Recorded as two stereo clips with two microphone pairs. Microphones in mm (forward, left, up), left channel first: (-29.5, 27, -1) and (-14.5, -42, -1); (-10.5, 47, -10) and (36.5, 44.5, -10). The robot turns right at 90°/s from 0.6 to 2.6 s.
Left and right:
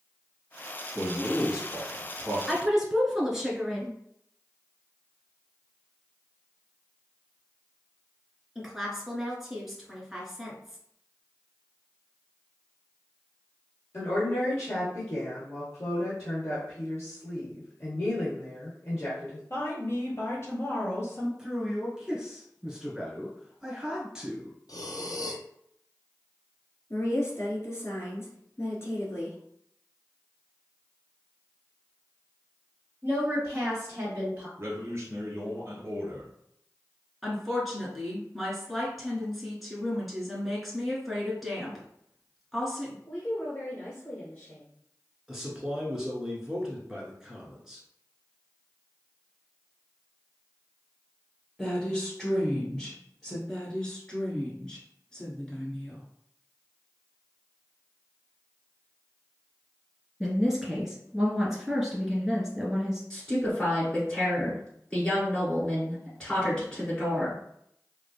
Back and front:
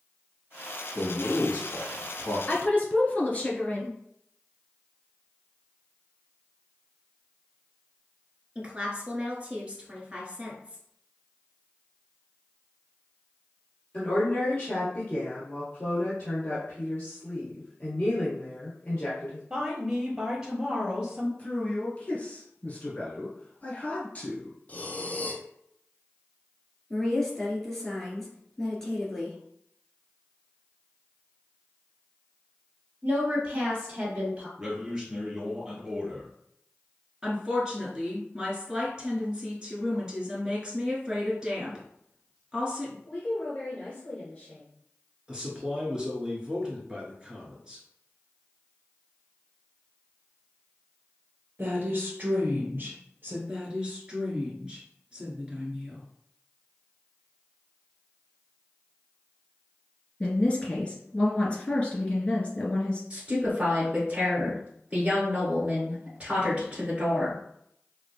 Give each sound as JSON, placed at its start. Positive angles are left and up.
{"t": 0.9, "sound": "a man speaking", "azimuth_deg": -75, "distance_m": 1.9}
{"t": 2.5, "sound": "a woman speaking", "azimuth_deg": -175, "distance_m": 1.2}
{"t": 8.6, "sound": "a woman speaking", "azimuth_deg": 0, "distance_m": 1.1}
{"t": 13.9, "sound": "a woman speaking", "azimuth_deg": 130, "distance_m": 1.9}
{"t": 19.5, "sound": "a woman speaking", "azimuth_deg": 75, "distance_m": 1.5}
{"t": 21.4, "sound": "a man speaking", "azimuth_deg": -160, "distance_m": 1.4}
{"t": 24.7, "sound": "breathing", "azimuth_deg": 120, "distance_m": 0.6}
{"t": 26.9, "sound": "a woman speaking", "azimuth_deg": 100, "distance_m": 1.4}
{"t": 33.0, "sound": "a woman speaking", "azimuth_deg": -35, "distance_m": 1.8}
{"t": 34.6, "sound": "a man speaking", "azimuth_deg": -65, "distance_m": 1.7}
{"t": 37.2, "sound": "a woman speaking", "azimuth_deg": 5, "distance_m": 1.2}
{"t": 43.1, "sound": "a woman speaking", "azimuth_deg": 135, "distance_m": 1.7}
{"t": 45.3, "sound": "a man speaking", "azimuth_deg": -15, "distance_m": 1.2}
{"t": 51.6, "sound": "a woman speaking", "azimuth_deg": 10, "distance_m": 1.4}
{"t": 53.5, "sound": "a woman speaking", "azimuth_deg": 35, "distance_m": 1.2}
{"t": 60.2, "sound": "a woman speaking", "azimuth_deg": -160, "distance_m": 1.7}
{"t": 63.1, "sound": "a woman speaking", "azimuth_deg": 30, "distance_m": 1.5}